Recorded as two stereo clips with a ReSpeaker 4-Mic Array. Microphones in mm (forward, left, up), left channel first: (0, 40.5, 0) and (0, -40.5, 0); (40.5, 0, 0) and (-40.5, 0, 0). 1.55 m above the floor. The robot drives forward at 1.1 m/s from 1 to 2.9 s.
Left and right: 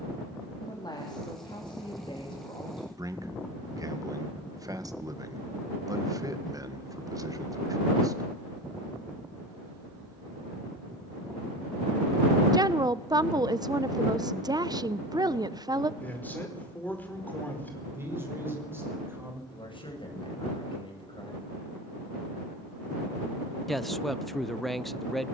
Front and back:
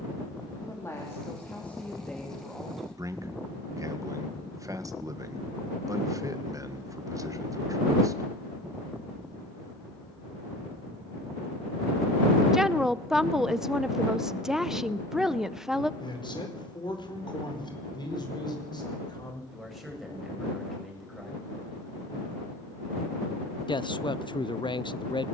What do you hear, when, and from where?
0.6 s a woman speaking: 60° left, 3.5 m; by 2.9 s 95° left, 3 m
3.0 s a man speaking: 135° right, 1.8 m
12.5 s a woman speaking: 100° right, 0.6 m
16.0 s a man speaking: 20° left, 5 m
17.9 s a man speaking: 30° right, 5.5 m
19.5 s a man speaking: 90° left, 8.5 m
23.7 s a man speaking: straight ahead, 0.5 m